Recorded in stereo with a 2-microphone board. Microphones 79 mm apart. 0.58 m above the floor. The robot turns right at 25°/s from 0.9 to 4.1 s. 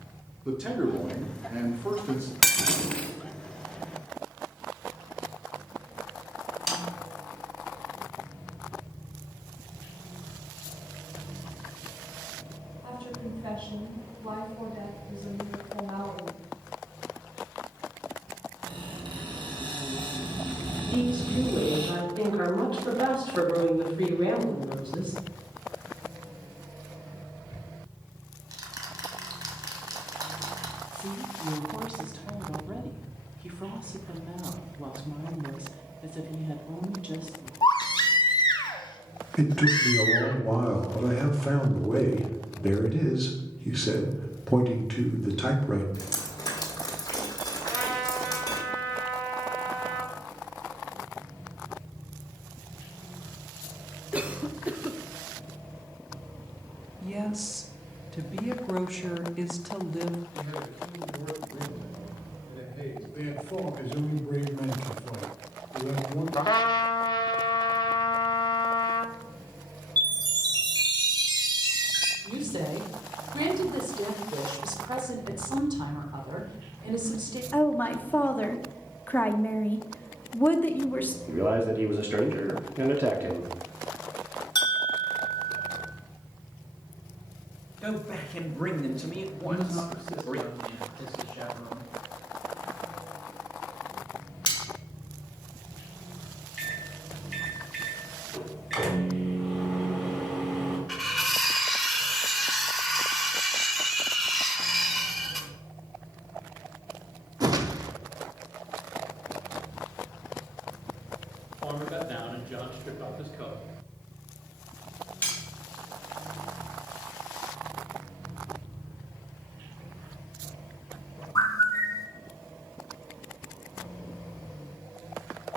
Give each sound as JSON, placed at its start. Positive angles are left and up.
{"t": 0.5, "sound": "a man speaking", "azimuth_deg": -170, "distance_m": 1.3}
{"t": 2.4, "sound": "breaking glass", "side_deg": 0, "distance_m": 1.1}
{"t": 6.7, "sound": "a snare drum", "side_deg": -5, "distance_m": 2.5}
{"t": 12.8, "sound": "a woman speaking", "side_deg": -75, "distance_m": 4.0}
{"t": 18.7, "sound": "a squeak", "side_deg": -70, "distance_m": 4.0}
{"t": 20.9, "sound": "a woman speaking", "side_deg": -75, "distance_m": 4.0}
{"t": 27.4, "sound": "ticking", "side_deg": -55, "distance_m": 1.4}
{"t": 30.9, "sound": "a woman speaking", "side_deg": -15, "distance_m": 1.0}
{"t": 37.6, "sound": "a baby crying", "side_deg": 70, "distance_m": 0.7}
{"t": 39.4, "sound": "a man speaking", "side_deg": 5, "distance_m": 1.1}
{"t": 45.9, "sound": "dripping", "side_deg": 50, "distance_m": 1.7}
{"t": 47.6, "sound": "a trumpet", "side_deg": -75, "distance_m": 4.0}
{"t": 54.1, "sound": "a cough", "side_deg": -15, "distance_m": 0.7}
{"t": 57.0, "sound": "a woman speaking", "side_deg": 0, "distance_m": 0.6}
{"t": 60.3, "sound": "a man speaking", "side_deg": -75, "distance_m": 4.0}
{"t": 63.1, "sound": "a man speaking", "side_deg": 25, "distance_m": 2.0}
{"t": 66.3, "sound": "a trumpet", "side_deg": 65, "distance_m": 0.6}
{"t": 70.0, "sound": "a chime", "side_deg": -60, "distance_m": 2.0}
{"t": 72.2, "sound": "a woman speaking", "side_deg": -65, "distance_m": 1.4}
{"t": 77.5, "sound": "a woman speaking", "side_deg": 25, "distance_m": 0.6}
{"t": 81.3, "sound": "a man speaking", "side_deg": -25, "distance_m": 0.8}
{"t": 84.5, "sound": "a bell", "side_deg": 65, "distance_m": 0.7}
{"t": 87.8, "sound": "a man speaking", "side_deg": 10, "distance_m": 1.1}
{"t": 89.4, "sound": "a man speaking", "side_deg": -70, "distance_m": 3.0}
{"t": 94.5, "sound": "cutlery clinking", "side_deg": 75, "distance_m": 1.0}
{"t": 96.6, "sound": "a microwave", "side_deg": 0, "distance_m": 3.0}
{"t": 100.9, "sound": "cutlery clinking", "side_deg": 0, "distance_m": 1.0}
{"t": 107.4, "sound": "a whoosh", "side_deg": -50, "distance_m": 0.6}
{"t": 111.5, "sound": "a man speaking", "side_deg": -20, "distance_m": 1.8}
{"t": 115.2, "sound": "cutlery clinking", "side_deg": 20, "distance_m": 2.0}
{"t": 121.3, "sound": "a bird", "side_deg": 50, "distance_m": 1.1}